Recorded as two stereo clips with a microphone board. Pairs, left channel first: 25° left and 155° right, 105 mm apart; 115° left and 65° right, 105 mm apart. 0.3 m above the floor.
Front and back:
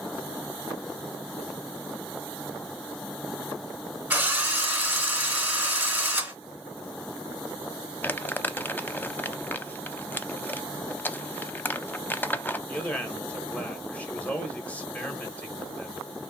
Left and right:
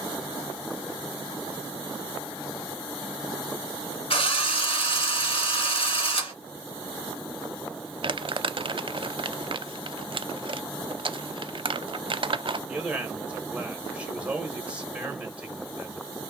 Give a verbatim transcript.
The other animals are glad, for she was always experimenting with them.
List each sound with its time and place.
4.1 s a drill: 130° left, 2.5 m
8.0 s crumpling: 45° right, 0.5 m
12.7 s a man speaking: 20° right, 1.4 m